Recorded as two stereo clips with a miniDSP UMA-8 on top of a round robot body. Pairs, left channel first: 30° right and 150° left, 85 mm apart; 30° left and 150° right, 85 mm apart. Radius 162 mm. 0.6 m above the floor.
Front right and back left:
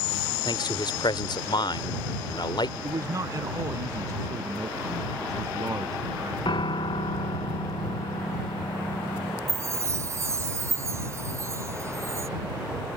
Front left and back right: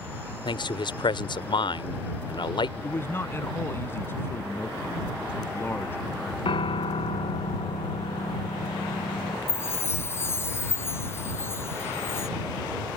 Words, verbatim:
thanks to his presence of mind and a light. It was not at all easy to see the milk pond, which was large.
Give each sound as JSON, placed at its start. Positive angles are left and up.
{"t": 0.5, "sound": "a man speaking", "azimuth_deg": 5}
{"t": 2.8, "sound": "a man speaking", "azimuth_deg": 95}
{"t": 6.5, "sound": "a piano", "azimuth_deg": 5}
{"t": 9.5, "sound": "a chime", "azimuth_deg": 90}